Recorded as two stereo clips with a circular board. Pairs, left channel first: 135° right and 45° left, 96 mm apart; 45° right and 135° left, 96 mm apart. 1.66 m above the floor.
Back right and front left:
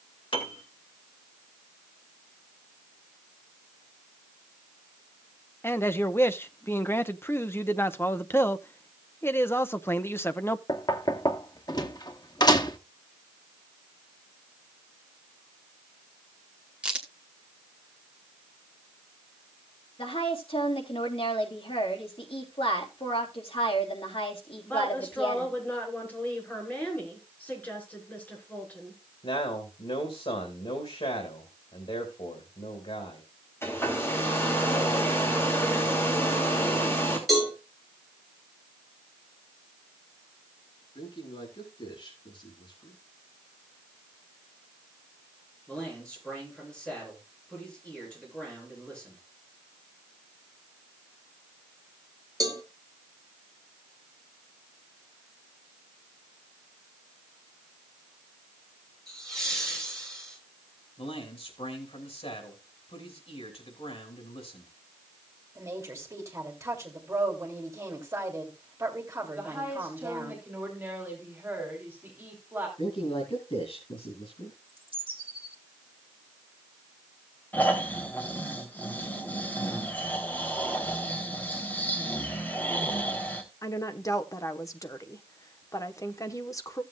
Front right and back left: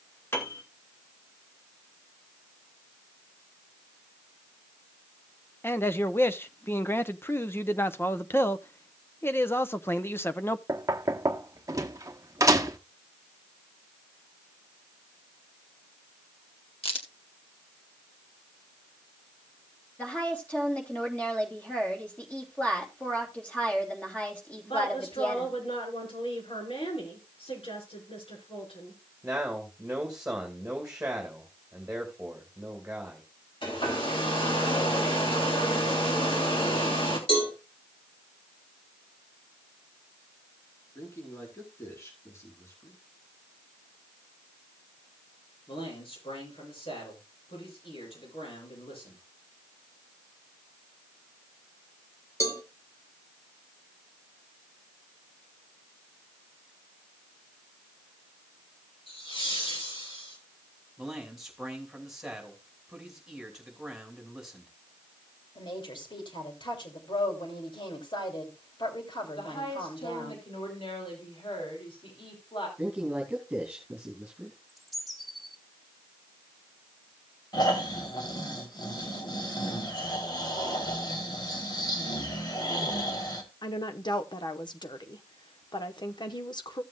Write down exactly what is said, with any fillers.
And as your wish being granted proves you did not swallow the pill, it is also plain that you suffered no... The highest tone that can ordinarily be heard is the E flat, four octaves higher than the highest E flat but of the piano. But Estrella would not want to leave her mammy, suggested Mister Fulton. Now, no sun, no shadow, and therefore no guy. Drinking like a fish, Gussie whispered. Milan sprang from the saddle, put his ear to the ground, and listened. Milan sprang from the saddle, put his ear to the ground, and listened. The Major's speech had a touch of the brogue when he became excited, but recovered when he calmed down. The highest tone that can ordinarily be heard is the E flat. Drinking like a fish, Gussie whispered. I do not doubt that I was dirty, but I think that he was cruel.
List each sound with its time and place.
0.3 s a piano: 110° right, 1.9 m
5.6 s a man speaking: 90° right, 0.6 m
10.7 s knocking: 175° right, 0.8 m
16.8 s a crack: 35° right, 1.8 m
20.0 s a woman speaking: 120° right, 3 m
24.6 s a woman speaking: 60° right, 5.5 m
29.2 s a man speaking: 145° right, 2 m
33.6 s a hair dryer: 70° right, 3 m
37.3 s a cowbell: 45° right, 5.5 m
41.0 s a man speaking: 105° right, 4.5 m
45.7 s a man speaking: 55° right, 8.5 m
52.4 s a cowbell: 5° left, 1.3 m
59.1 s laughter: 50° right, 6.5 m
61.0 s a man speaking: 140° right, 3 m
65.5 s a woman speaking: 15° right, 3 m
69.3 s a woman speaking: 25° right, 3.5 m
72.8 s a man speaking: 150° right, 2.5 m
74.7 s a bird: 45° left, 1.4 m
77.5 s snoring: 70° right, 2 m
83.6 s a woman speaking: 80° right, 1.0 m